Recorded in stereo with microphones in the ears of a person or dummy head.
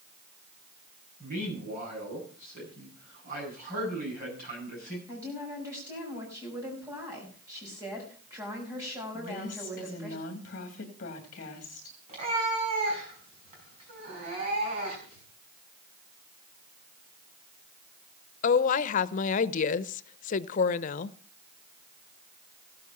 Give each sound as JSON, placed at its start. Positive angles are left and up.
{"t": 1.2, "sound": "a man speaking", "side_deg": -45, "distance_m": 9.5}
{"t": 5.1, "sound": "a woman speaking", "side_deg": -20, "distance_m": 5.5}
{"t": 9.1, "sound": "a woman speaking", "side_deg": 45, "distance_m": 2.5}
{"t": 12.1, "sound": "a cat meowing", "side_deg": -40, "distance_m": 5.0}
{"t": 18.4, "sound": "a woman speaking", "side_deg": 50, "distance_m": 0.6}